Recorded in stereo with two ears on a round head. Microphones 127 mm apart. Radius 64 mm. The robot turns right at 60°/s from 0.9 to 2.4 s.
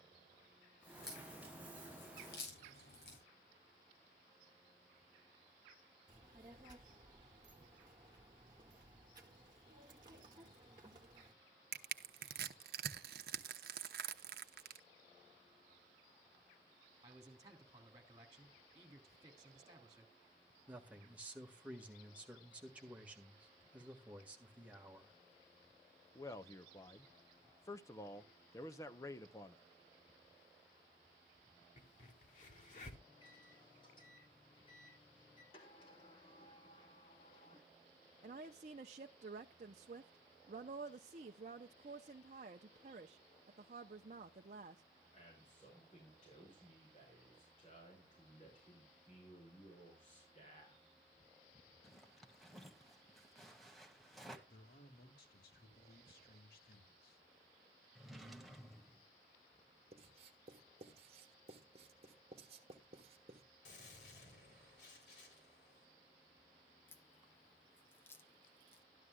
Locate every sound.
1.0 s a crack: centre (ahead or behind), 9.5 m; by 3.2 s 80° left, 9.5 m
6.1 s a child speaking: 30° right (ahead or behind), 1.7 m
11.7 s crushing: 70° right (ahead or behind), 0.8 m
17.0 s a man speaking: 25° right (ahead or behind), 3 m
20.7 s a man speaking: 10° right (ahead or behind), 1.8 m
26.1 s a man speaking: 20° left (ahead or behind), 0.8 m
31.8 s a crack: 60° left (ahead or behind), 1.6 m
33.1 s a microwave: 35° left (ahead or behind), 7.5 m
35.5 s a sliding door: 40° left (ahead or behind), 3 m
38.2 s a woman speaking: 50° right (ahead or behind), 0.6 m
45.1 s a man speaking: 40° left (ahead or behind), 6.5 m
51.8 s a zipper: centre (ahead or behind), 1.4 m
54.5 s a man speaking: 75° left (ahead or behind), 2.0 m
58.0 s a drawer: centre (ahead or behind), 1.3 m
59.9 s writing: 45° right (ahead or behind), 1.4 m
63.6 s a gunshot: 80° left, 4 m
66.9 s a crack: 15° left (ahead or behind), 0.9 m